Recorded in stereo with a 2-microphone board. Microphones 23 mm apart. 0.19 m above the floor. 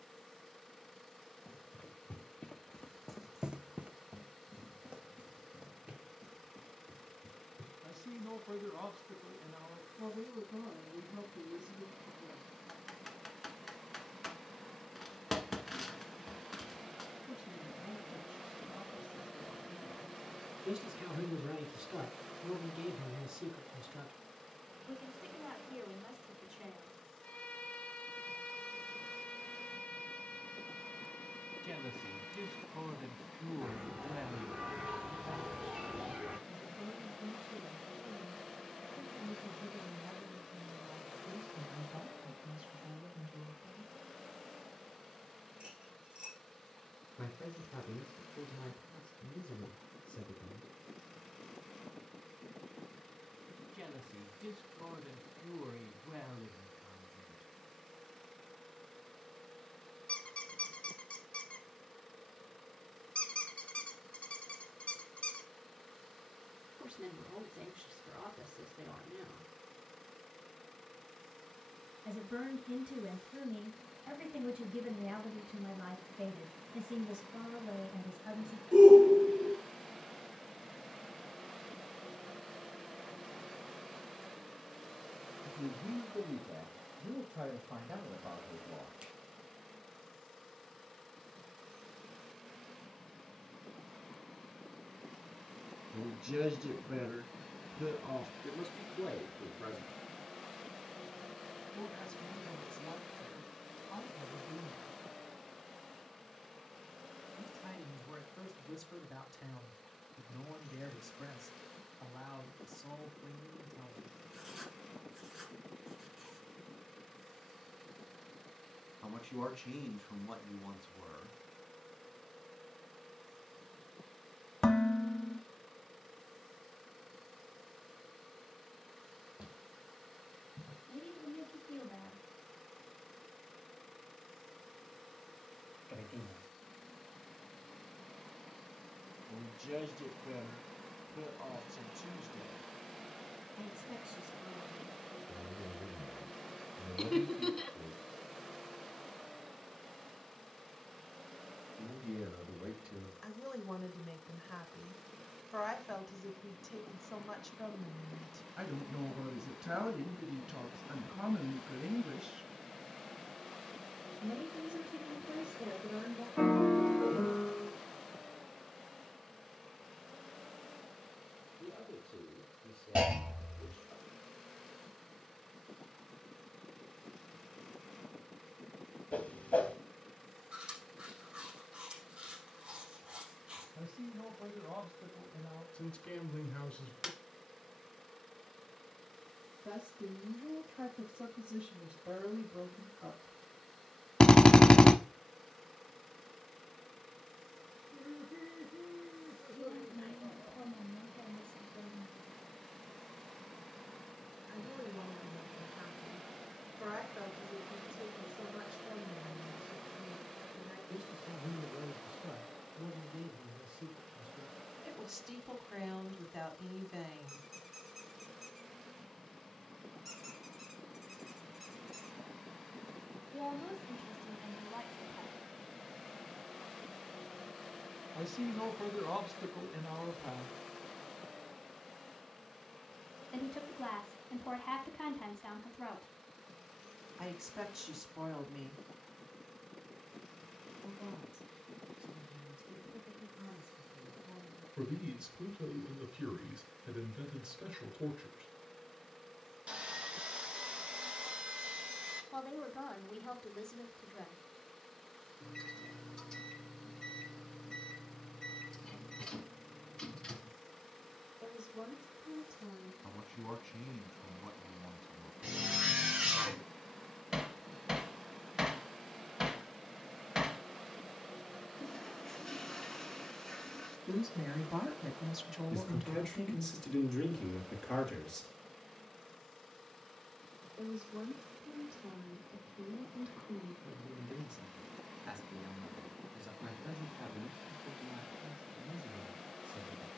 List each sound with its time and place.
1.4 s running footsteps: 55° left (ahead or behind), 2.5 m; by 7.7 s 75° right (ahead or behind), 5 m
7.8 s a man speaking: 20° right (ahead or behind), 1.4 m
10.0 s a woman speaking: 45° right (ahead or behind), 1.9 m
12.7 s typing on a keyboard: centre (ahead or behind), 1.1 m
17.3 s a woman speaking: 45° right (ahead or behind), 2.5 m
20.6 s a man speaking: 45° right (ahead or behind), 2.5 m
24.8 s a woman speaking: 35° right (ahead or behind), 2 m
27.2 s a violin: 65° left (ahead or behind), 1.5 m
31.6 s a man speaking: 25° right (ahead or behind), 1.0 m
33.6 s a bell: 70° right (ahead or behind), 4 m
36.5 s a woman speaking: 55° right (ahead or behind), 4.5 m
41.2 s a woman speaking: 65° right (ahead or behind), 4.5 m
45.6 s cutlery clinking: 50° right (ahead or behind), 5.5 m
47.2 s a man speaking: 40° left (ahead or behind), 1.9 m
53.7 s a man speaking: 35° right (ahead or behind), 1.5 m
60.1 s a squeak: 55° left (ahead or behind), 0.9 m
66.8 s a woman speaking: 60° right (ahead or behind), 2.5 m
72.0 s a woman speaking: 40° right (ahead or behind), 3 m
78.7 s a shout: 55° right (ahead or behind), 3.5 m
85.5 s a man speaking: 60° right (ahead or behind), 5.5 m
89.0 s a finger snap: 45° right (ahead or behind), 4.5 m
95.9 s a man speaking: 35° right (ahead or behind), 2.5 m
98.4 s a man speaking: 25° left (ahead or behind), 3 m
101.7 s a woman speaking: 30° left (ahead or behind), 1.5 m
107.4 s a man speaking: 5° right (ahead or behind), 1.7 m
114.3 s writing: 15° right (ahead or behind), 1.9 m
119.0 s a man speaking: centre (ahead or behind), 1.7 m
124.6 s dishes clattering: 20° left (ahead or behind), 0.8 m
129.4 s footsteps: 65° right (ahead or behind), 4.5 m; by 130.8 s 50° right (ahead or behind), 3 m
130.9 s a woman speaking: 30° left (ahead or behind), 3.5 m
135.9 s a man speaking: 10° left (ahead or behind), 4 m
139.3 s a man speaking: 20° right (ahead or behind), 1.4 m
143.6 s a woman speaking: 40° right (ahead or behind), 2.5 m
145.3 s a man speaking: 45° right (ahead or behind), 4 m
147.0 s laughter: 10° left (ahead or behind), 1.1 m
151.8 s a man speaking: 55° right (ahead or behind), 2.5 m
153.2 s a woman speaking: 5° left (ahead or behind), 1.1 m
158.6 s a woman speaking: 35° right (ahead or behind), 2.5 m
164.2 s a woman speaking: 60° right (ahead or behind), 4.5 m
166.4 s a piano: centre (ahead or behind), 1.9 m
171.5 s a man speaking: 35° left (ahead or behind), 3 m
172.9 s a clunk: 60° right (ahead or behind), 5.5 m
179.1 s a whoosh: 70° left (ahead or behind), 1.5 m
180.5 s chewing: 60° right (ahead or behind), 4.5 m
183.8 s a man speaking: 45° right (ahead or behind), 6 m
185.7 s a man speaking: 35° left (ahead or behind), 2.5 m
187.0 s a snare drum: 20° right (ahead or behind), 1.5 m
189.6 s a woman speaking: 55° right (ahead or behind), 5 m
194.2 s a drill: 30° left (ahead or behind), 0.6 m
197.9 s laughter: 50° right (ahead or behind), 5.5 m
199.5 s a woman speaking: 45° left (ahead or behind), 3 m
204.5 s a woman speaking: 55° right (ahead or behind), 3 m
210.9 s a man speaking: 65° right (ahead or behind), 5 m
214.8 s a woman speaking: 20° right (ahead or behind), 1.5 m
217.3 s a squeak: 15° right (ahead or behind), 1.8 m
223.3 s a woman speaking: 15° left (ahead or behind), 1.3 m
228.2 s a man speaking: 10° right (ahead or behind), 1.1 m
233.3 s a woman speaking: 20° left (ahead or behind), 1.3 m
237.2 s a woman speaking: 30° right (ahead or behind), 1.6 m
240.8 s a woman speaking: 60° right (ahead or behind), 3.5 m
244.8 s a man speaking: 50° right (ahead or behind), 3 m
249.7 s sawing: 60° right (ahead or behind), 1.6 m
252.3 s a woman speaking: 25° left (ahead or behind), 1.0 m
255.4 s a microwave: 20° left (ahead or behind), 2 m
261.4 s a woman speaking: 55° right (ahead or behind), 4 m
263.0 s a man speaking: centre (ahead or behind), 1.6 m
265.4 s a zipper: 65° right (ahead or behind), 3.5 m
267.3 s hammering: 30° right (ahead or behind), 1.0 m
271.8 s a toilet flushing: 15° left (ahead or behind), 1.1 m
274.1 s a woman speaking: 25° right (ahead or behind), 1.3 m
275.7 s a man speaking: 10° left (ahead or behind), 3 m
280.8 s a woman speaking: 75° right (ahead or behind), 5 m
283.8 s a man speaking: 40° right (ahead or behind), 2.0 m
286.6 s a man speaking: 70° right (ahead or behind), 4.5 m